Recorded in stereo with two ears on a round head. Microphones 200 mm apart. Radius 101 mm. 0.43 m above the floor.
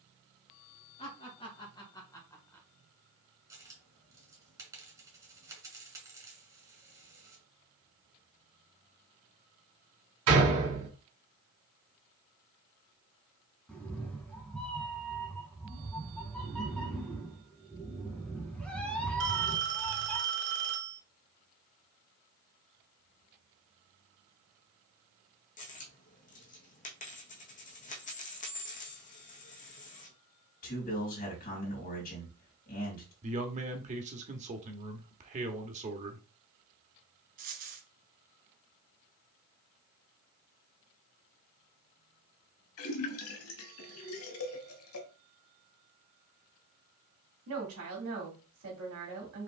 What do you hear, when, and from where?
1.0 s laughter: 25° left (ahead or behind), 2.5 m; by 2.7 s 10° left (ahead or behind), 1.8 m
3.5 s a dropped coin: 15° right (ahead or behind), 2.5 m
10.3 s a door slam: 75° right (ahead or behind), 2.5 m
13.7 s a cat meowing: 5° left (ahead or behind), 1.2 m
19.2 s a phone ringing: 55° right (ahead or behind), 1.2 m
25.6 s a dropped coin: 35° left (ahead or behind), 1.6 m
30.6 s a man speaking: 40° left (ahead or behind), 2.5 m
33.2 s a man speaking: 30° right (ahead or behind), 0.9 m
37.4 s a dropped coin: 40° right (ahead or behind), 1.4 m
42.8 s a splash: 70° left (ahead or behind), 0.9 m
47.5 s a woman speaking: 65° right (ahead or behind), 2 m